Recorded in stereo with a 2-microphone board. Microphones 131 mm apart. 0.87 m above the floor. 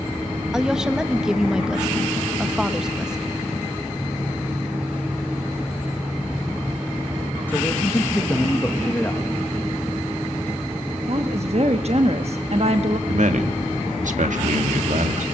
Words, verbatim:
Alyosha, let me give you my blessing, a father's blessing. That is very generous, and I am delighted. Many, especially in these lands.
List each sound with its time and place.
0.5 s a woman speaking: 5° right (ahead or behind), 0.9 m
7.5 s a man speaking: 15° left (ahead or behind), 1.3 m
11.1 s a woman speaking: 55° right (ahead or behind), 1.0 m
13.1 s a man speaking: 70° right (ahead or behind), 1.6 m